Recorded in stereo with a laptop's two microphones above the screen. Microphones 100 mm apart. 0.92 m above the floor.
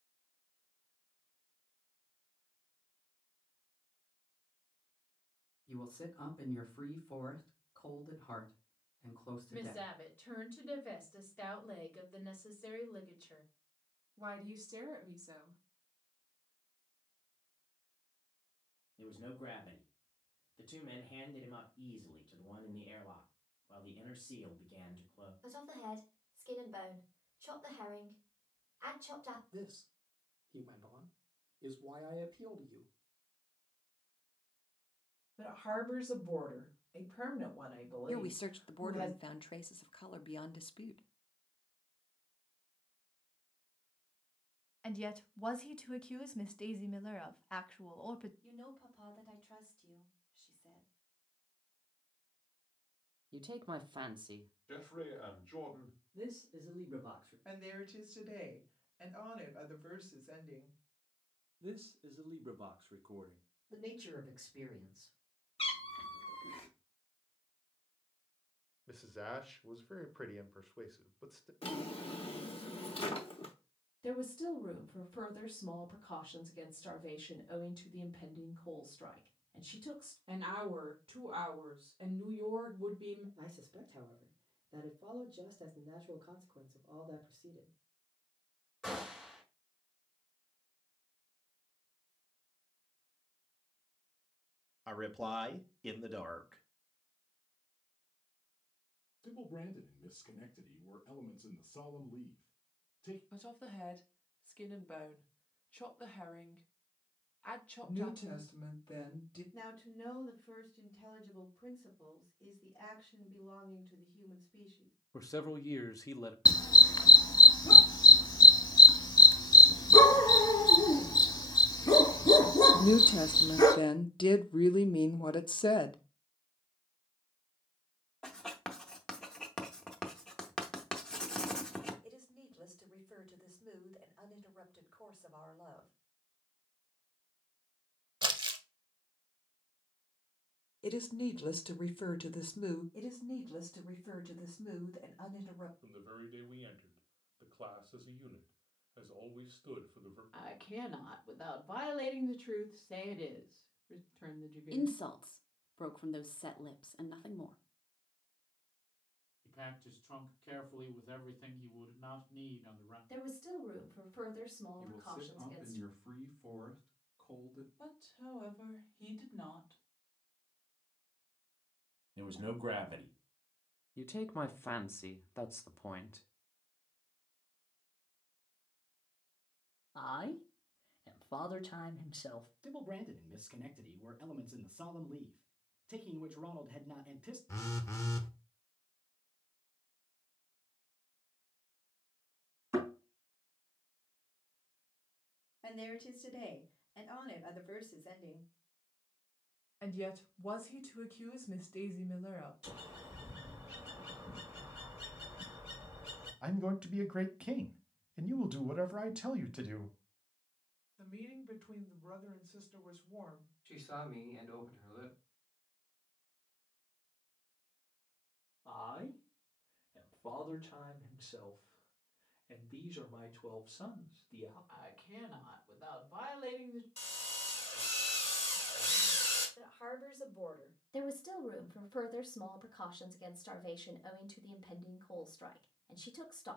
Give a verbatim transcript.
You will sit up in your free forest, cold at heart, and close to Miss death. Miss Abbott turned to divest a stout leg of the necessary ligature. Why do you stare at me so? There was no gravity. The two men handed him up easily to the one in the airlock, while the inner seal began to close. Cut off the head, skin and bone, chop the herring, and chopped up. This, he went on, is why I appeal to you. But it harbors a boarder, a permanent one, I believe. Here we searched the border had... and found traces of color beyond dispute. And yet, was he to accuse Miss Daisy Miller of actual or... You know, Papa, that I trust you, she said. You take my fancy. Jeffrey and Jordan. This is a LibriVox. And there it is today, and on it are the verses ending. This is a LibriVox recording. The nature of experience. Missus Ashe was very pretty and persuasive, but still... There was still room for further small precautions against starvation owing to the impending coal strike, and she took an hour, two hours, and New York would be... I suspect, however, that it followed just as the natural consequence of all that preceded. A reply in the dark. Sybil Brandon and Miss Schenectady were elements in the solemn leave. Take Cut off the head, skin and bone, chop the herring, add chopped New up... New Testament, then, did... Now, to know the first intelligible principles is the action belonging to the human species. For several years, he let... New Testament, then, did really mean what it said. It is needless to refer to the smooth and uninterrupted course of our love. It is needless to refer to the smooth. It is needless to refer to the smooth and uninterrupted. From the very day we entered, the class as a unit has always stood for the... Ver- I cannot, without violating the truth, say it is, returned the Juveniles. Insults broke from those set lips, and nothing more. He packed his trunk carefully with everything he would not need on the run. There was still room for further small you precautions will sit up against... in your free forest, cold and... But, however, he did not. There was no gravity. You take my fancy, that's the point. I am Father Time himself. Sybil Brandon and Miss Schenectady were elements in the solemn leave, taking which Ronald had not anticipated. And there it is today, and on it are the verses ending. And yet, was he to accuse Miss Daisy Miller of... I'm going to be a great king, and you will do whatever I tell you to do. The meeting between the brother and sister was warm. She saw me and opened her lip. I am Father Time himself, and these are my twelve sons, the apple. I cannot, without violating the... That harbors a border. There was still room for further small precautions against starvation owing to the impending coal strike, and she took stock.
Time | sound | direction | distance
5.7 | a man speaking | 50° left (ahead or behind) | 2 m
9.5 | a woman speaking | 20° left (ahead or behind) | 2.5 m
14.2 | a woman speaking | 40° right (ahead or behind) | 1.1 m
19.0 | a man speaking | 50° left (ahead or behind) | 1.3 m
25.4 | a woman speaking | 20° right (ahead or behind) | 3 m
29.5 | a man speaking | 50° right (ahead or behind) | 1.1 m
35.4 | a woman speaking | 20° left (ahead or behind) | 1.9 m
38.1 | a woman speaking | 60° left (ahead or behind) | 0.5 m
44.8 | a woman speaking | 10° left (ahead or behind) | 0.7 m
48.4 | a woman speaking | 15° left (ahead or behind) | 2.0 m
53.3 | a woman speaking | 50° right (ahead or behind) | 0.6 m
54.7 | a man speaking | 15° left (ahead or behind) | 3 m
56.1 | a man speaking | 40° right (ahead or behind) | 2.5 m
57.5 | a woman speaking | 5° right (ahead or behind) | 1.5 m
61.6 | a man speaking | 65° right (ahead or behind) | 0.6 m
63.7 | a man speaking | 5° right (ahead or behind) | 2.5 m
65.6 | a cat meowing | 75° left (ahead or behind) | 0.9 m
68.9 | a man speaking | centre (ahead or behind) | 0.8 m
71.6 | a drawer | 70° left (ahead or behind) | 0.9 m
74.0 | a woman speaking | 50° left (ahead or behind) | 2.5 m
80.3 | a woman speaking | 70° right (ahead or behind) | 1.3 m
83.3 | a man speaking | 50° right (ahead or behind) | 1.7 m
88.8 | a gunshot | 5° left (ahead or behind) | 3 m
94.9 | a man speaking | centre (ahead or behind) | 0.6 m
99.2 | a man speaking | 45° left (ahead or behind) | 1.2 m
103.3 | a woman speaking | 15° left (ahead or behind) | 0.8 m
107.8 | a woman speaking | 50° left (ahead or behind) | 2.5 m
109.5 | a woman speaking | 30° left (ahead or behind) | 2 m
115.1 | a man speaking | 35° left (ahead or behind) | 0.6 m
116.5 | a dog barking | 45° left (ahead or behind) | 1.3 m
122.7 | a woman speaking | 50° left (ahead or behind) | 0.5 m
128.2 | writing | 10° left (ahead or behind) | 0.7 m
132.0 | a woman speaking | centre (ahead or behind) | 3 m
138.2 | crumpling | 55° right (ahead or behind) | 0.7 m
140.8 | a woman speaking | 60° left (ahead or behind) | 0.8 m
142.9 | a woman speaking | 45° left (ahead or behind) | 1.2 m
145.8 | a man speaking | 60° right (ahead or behind) | 1.2 m
150.3 | a woman speaking | 10° left (ahead or behind) | 1.4 m
154.7 | a woman speaking | 55° left (ahead or behind) | 0.6 m
159.4 | a man speaking | 45° left (ahead or behind) | 1.9 m
163.1 | a woman speaking | 35° left (ahead or behind) | 3 m
164.8 | a man speaking | 5° right (ahead or behind) | 1.8 m
167.8 | a woman speaking | 35° left (ahead or behind) | 2.5 m
172.2 | a man speaking | 65° right (ahead or behind) | 1.1 m
174.0 | a woman speaking | 25° left (ahead or behind) | 0.5 m
179.9 | a man speaking | 45° left (ahead or behind) | 0.6 m
182.6 | a man speaking | 10° right (ahead or behind) | 0.9 m
187.5 | a phone buzzing | 30° left (ahead or behind) | 0.7 m
192.7 | a thud | 25° right (ahead or behind) | 3 m
195.6 | a woman speaking | 55° left (ahead or behind) | 1.7 m
199.8 | a woman speaking | 25° left (ahead or behind) | 1.0 m
202.6 | a bird | 10° right (ahead or behind) | 3.5 m
206.4 | a man speaking | 10° right (ahead or behind) | 0.9 m
211.0 | a woman speaking | 10° left (ahead or behind) | 1.7 m
213.7 | a man speaking | 20° left (ahead or behind) | 3 m
218.7 | a man speaking | 30° left (ahead or behind) | 2 m
224.7 | a woman speaking | 5° right (ahead or behind) | 3.5 m
227.0 | a drill | 80° left | 1.6 m
229.6 | a woman speaking | 30° left (ahead or behind) | 3.5 m
230.9 | a woman speaking | 45° left (ahead or behind) | 1.1 m